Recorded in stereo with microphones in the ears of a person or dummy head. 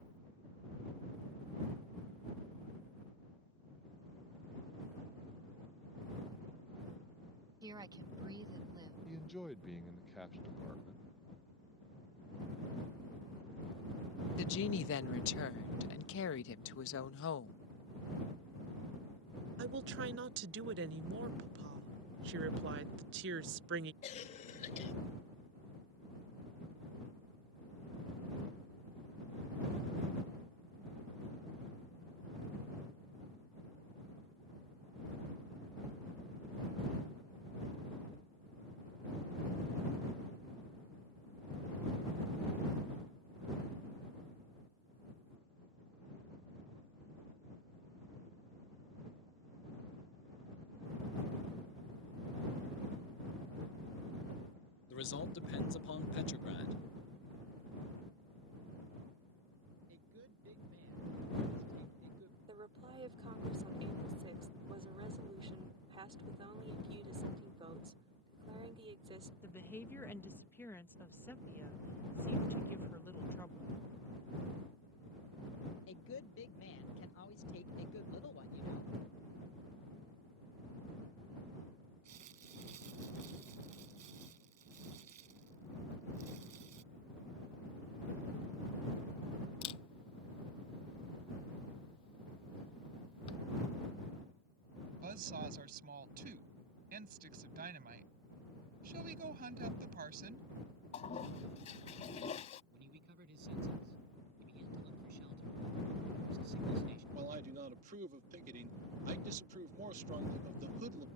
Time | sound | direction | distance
7.6 | a woman speaking | 20° right (ahead or behind) | ?
9.1 | a man speaking | centre (ahead or behind) | ?
14.4 | a woman speaking | 70° left (ahead or behind) | ?
19.6 | a woman speaking | 60° right (ahead or behind) | ?
24.0 | a cough | 40° left (ahead or behind) | ?
54.9 | a man speaking | 60° left (ahead or behind) | ?
59.9 | a woman speaking | 65° right (ahead or behind) | ?
62.5 | a woman speaking | 25° right (ahead or behind) | ?
69.4 | a woman speaking | 10° left (ahead or behind) | ?
75.9 | a woman speaking | 65° left (ahead or behind) | ?
82.0 | crumpling | 45° right (ahead or behind) | ?
89.6 | a camera shutter | 30° left (ahead or behind) | ?
95.0 | a woman speaking | 50° right (ahead or behind) | ?
100.9 | a toilet flushing | 35° left (ahead or behind) | ?
102.7 | a man speaking | 55° right (ahead or behind) | ?
107.2 | a man speaking | 45° right (ahead or behind) | ?